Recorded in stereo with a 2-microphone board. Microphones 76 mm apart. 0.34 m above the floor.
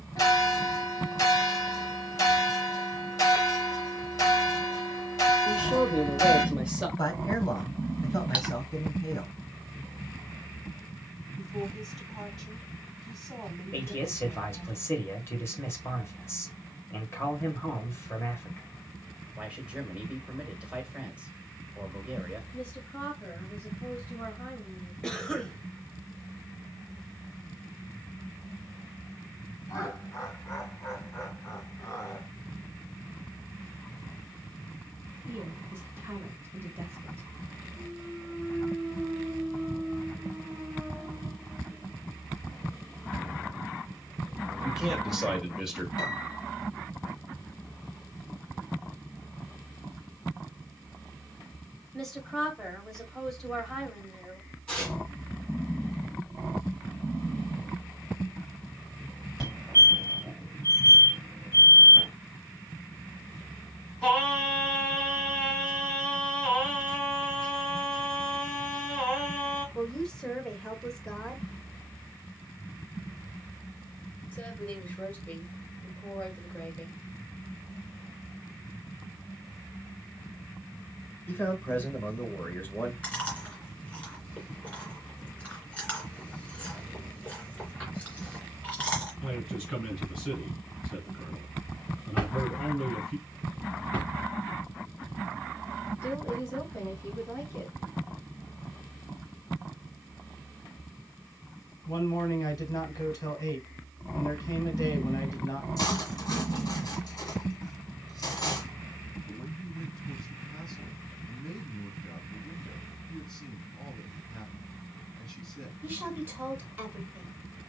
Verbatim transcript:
He showed me the way to my suck. But airlock. I felt myself getting pale. Before his departure, he saw me. Aetius advised Placidia to dismiss Boniface and call him home from Africa. Why should Germany be permitted to fight France? Or Bulgaria? Mister Crocker was opposed to our hiring you. Here is a tyrant and a despot. You can't decide it, mister. Mister Crocker was opposed to our hiring you. Will you serve a helpless god? Serve with English roast beef and pour over the gravy. He found present among the warriors one. I have just come into the city, said the colonel, and I've heard only a few. Still, it is open if you would like it. One morning I did not go till eight, and there came a day when I did not. But when he went towards the castle, a maiden looked out of a window who had seen all that had happened, and she said, "You shall be told everything.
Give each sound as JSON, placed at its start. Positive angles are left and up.
{"t": 0.2, "sound": "a bell", "side_deg": 45, "distance_m": 1.8}
{"t": 5.5, "sound": "a man speaking", "side_deg": -15, "distance_m": 1.5}
{"t": 7.0, "sound": "a man speaking", "side_deg": 60, "distance_m": 1.6}
{"t": 8.3, "sound": "a splash", "side_deg": -20, "distance_m": 0.7}
{"t": 11.4, "sound": "a woman speaking", "side_deg": 0, "distance_m": 2.5}
{"t": 13.7, "sound": "a man speaking", "side_deg": 35, "distance_m": 1.5}
{"t": 19.4, "sound": "a man speaking", "side_deg": -15, "distance_m": 1.4}
{"t": 22.5, "sound": "a woman speaking", "side_deg": 20, "distance_m": 1.9}
{"t": 25.0, "sound": "a cough", "side_deg": 10, "distance_m": 1.1}
{"t": 29.7, "sound": "laughter", "side_deg": 45, "distance_m": 3.0}
{"t": 35.3, "sound": "a woman speaking", "side_deg": -35, "distance_m": 1.6}
{"t": 37.8, "sound": "a clunk", "side_deg": -10, "distance_m": 1.2}
{"t": 44.6, "sound": "a man speaking", "side_deg": -5, "distance_m": 1.6}
{"t": 46.0, "sound": "a piano", "side_deg": 65, "distance_m": 1.7}
{"t": 51.9, "sound": "a woman speaking", "side_deg": 0, "distance_m": 1.6}
{"t": 54.7, "sound": "tearing paper", "side_deg": 10, "distance_m": 3.5}
{"t": 59.4, "sound": "a fire alarm", "side_deg": -10, "distance_m": 2.0}
{"t": 64.0, "sound": "singing", "side_deg": 10, "distance_m": 2.5}
{"t": 69.8, "sound": "a woman speaking", "side_deg": 5, "distance_m": 1.1}
{"t": 74.3, "sound": "a woman speaking", "side_deg": 20, "distance_m": 1.8}
{"t": 81.3, "sound": "a man speaking", "side_deg": 25, "distance_m": 1.2}
{"t": 83.0, "sound": "chewing", "side_deg": 20, "distance_m": 2.5}
{"t": 89.2, "sound": "a man speaking", "side_deg": 10, "distance_m": 2.5}
{"t": 92.2, "sound": "a drawer", "side_deg": 20, "distance_m": 2.5}
{"t": 96.0, "sound": "a woman speaking", "side_deg": 35, "distance_m": 2.5}
{"t": 101.8, "sound": "a man speaking", "side_deg": 50, "distance_m": 1.9}
{"t": 105.8, "sound": "cutlery clinking", "side_deg": 55, "distance_m": 2.0}
{"t": 109.3, "sound": "a man speaking", "side_deg": 10, "distance_m": 3.5}
{"t": 115.8, "sound": "a woman speaking", "side_deg": -25, "distance_m": 1.6}